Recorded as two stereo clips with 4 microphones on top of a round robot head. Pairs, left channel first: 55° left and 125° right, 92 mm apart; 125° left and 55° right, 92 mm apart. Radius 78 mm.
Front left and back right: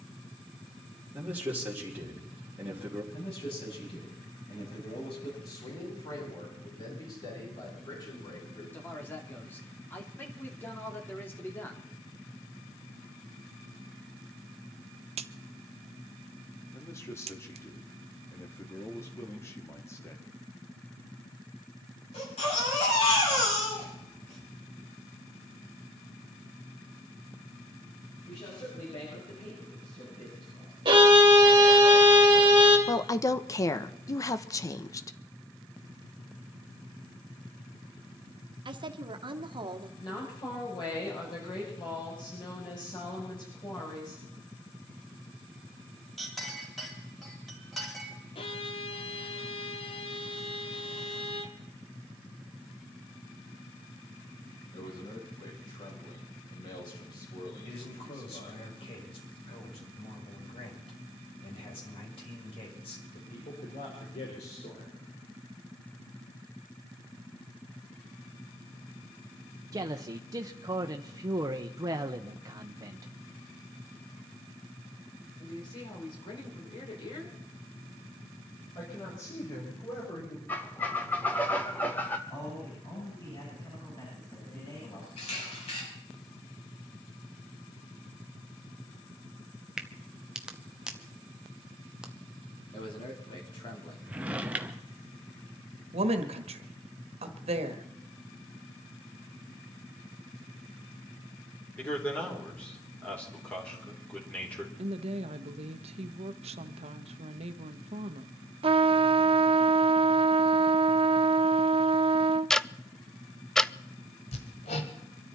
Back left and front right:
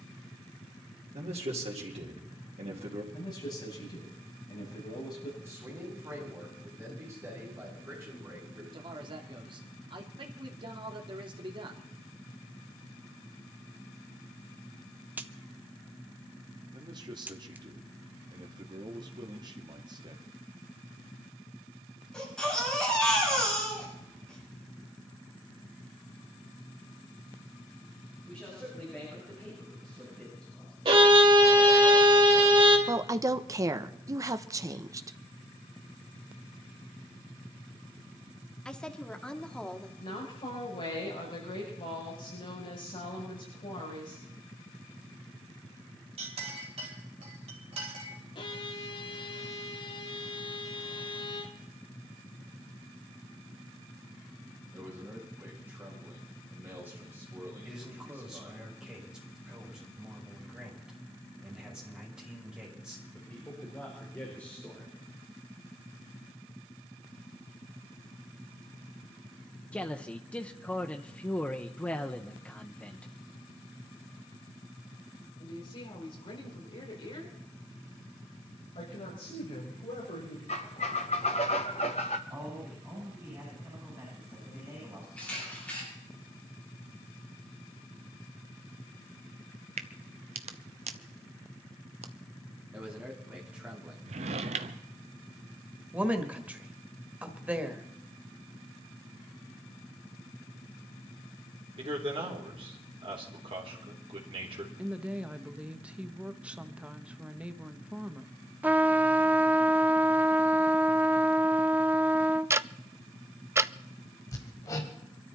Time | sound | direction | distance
1.1 | a man speaking | 55° right | 3 m
3.1 | a man speaking | 80° left | 7 m
5.4 | a man speaking | 10° left | 8 m
8.7 | a man speaking | 15° right | 2.5 m
15.2 | a crack | 125° right | 0.7 m
16.7 | a man speaking | 10° right | 1.8 m
22.1 | a baby crying | 45° left | 6.5 m
28.3 | a man speaking | 45° left | 7.5 m
30.9 | a violin | 85° right | 3 m
32.9 | a woman speaking | straight ahead | 1.0 m
38.6 | a woman speaking | 155° right | 1.2 m
40.0 | a woman speaking | 95° left | 7.5 m
46.2 | a clink | 35° right | 3.5 m
48.4 | a violin | 85° left | 1.2 m
54.7 | a man speaking | 15° left | 7.5 m
57.6 | a man speaking | 30° left | 6 m
63.1 | a man speaking | 50° left | 4.5 m
69.7 | a man speaking | 160° right | 0.9 m
75.4 | a woman speaking | 90° left | 5.5 m
78.8 | a man speaking | 100° left | 6 m
80.5 | a squeak | 120° left | 0.8 m
82.3 | a man speaking | 5° left | 8.5 m
85.2 | a camera shutter | 50° left | 8 m
89.8 | a crack | 45° right | 0.6 m
92.7 | a man speaking | 25° left | 4 m
94.1 | a drawer | 50° right | 0.8 m
95.9 | a woman speaking | 130° right | 1.5 m
101.8 | a man speaking | 20° right | 3.5 m
104.8 | a woman speaking | 130° right | 0.9 m
108.6 | a trumpet | 125° right | 0.5 m
112.5 | ticking | 25° right | 0.5 m
114.3 | hammering | 70° left | 1.6 m